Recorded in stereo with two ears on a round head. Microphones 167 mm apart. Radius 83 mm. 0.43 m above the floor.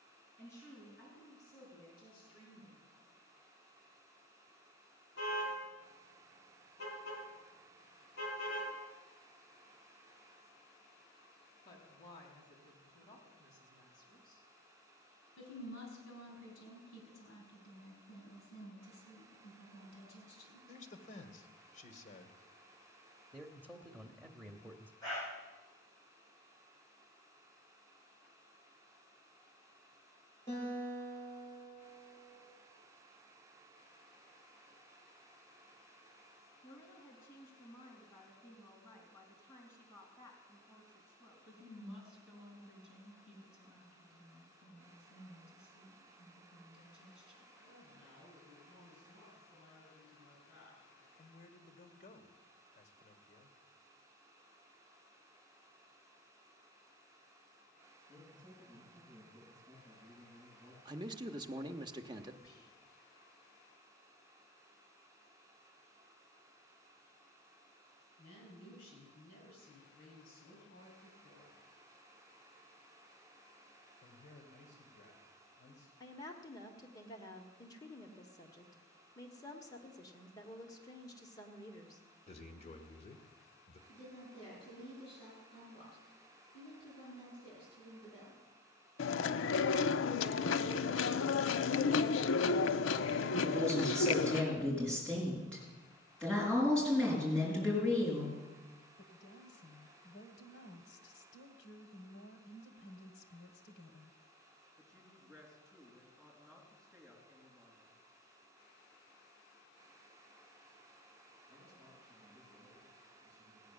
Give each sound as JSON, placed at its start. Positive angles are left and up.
{"t": 0.4, "sound": "a woman speaking", "side_deg": 15, "distance_m": 6.0}
{"t": 5.2, "sound": "a car horn", "side_deg": 65, "distance_m": 5.5}
{"t": 11.7, "sound": "a woman speaking", "side_deg": 25, "distance_m": 3.5}
{"t": 15.4, "sound": "a woman speaking", "side_deg": 55, "distance_m": 5.5}
{"t": 20.7, "sound": "a man speaking", "side_deg": 40, "distance_m": 1.4}
{"t": 23.3, "sound": "a man speaking", "side_deg": -5, "distance_m": 0.9}
{"t": 25.0, "sound": "a dog barking", "side_deg": 20, "distance_m": 8.0}
{"t": 30.5, "sound": "a guitar", "side_deg": 15, "distance_m": 8.0}
{"t": 36.6, "sound": "a woman speaking", "side_deg": 15, "distance_m": 3.0}
{"t": 41.5, "sound": "a woman speaking", "side_deg": -5, "distance_m": 5.0}
{"t": 47.6, "sound": "a man speaking", "side_deg": 50, "distance_m": 6.5}
{"t": 51.2, "sound": "a man speaking", "side_deg": 40, "distance_m": 1.9}
{"t": 58.1, "sound": "a man speaking", "side_deg": -25, "distance_m": 8.0}
{"t": 60.9, "sound": "a man speaking", "side_deg": -25, "distance_m": 0.8}
{"t": 62.4, "sound": "whispering", "side_deg": 20, "distance_m": 1.8}
{"t": 68.2, "sound": "a woman speaking", "side_deg": 55, "distance_m": 7.5}
{"t": 74.0, "sound": "a man speaking", "side_deg": 40, "distance_m": 2.5}
{"t": 76.0, "sound": "a woman speaking", "side_deg": 20, "distance_m": 1.4}
{"t": 82.3, "sound": "a man speaking", "side_deg": 35, "distance_m": 1.6}
{"t": 83.9, "sound": "a woman speaking", "side_deg": 25, "distance_m": 7.5}
{"t": 89.0, "sound": "chewing", "side_deg": 70, "distance_m": 0.6}
{"t": 93.4, "sound": "a woman speaking", "side_deg": 5, "distance_m": 5.0}
{"t": 99.0, "sound": "a woman speaking", "side_deg": 60, "distance_m": 1.7}
{"t": 104.8, "sound": "a woman speaking", "side_deg": 5, "distance_m": 4.0}
{"t": 111.5, "sound": "a man speaking", "side_deg": -20, "distance_m": 8.0}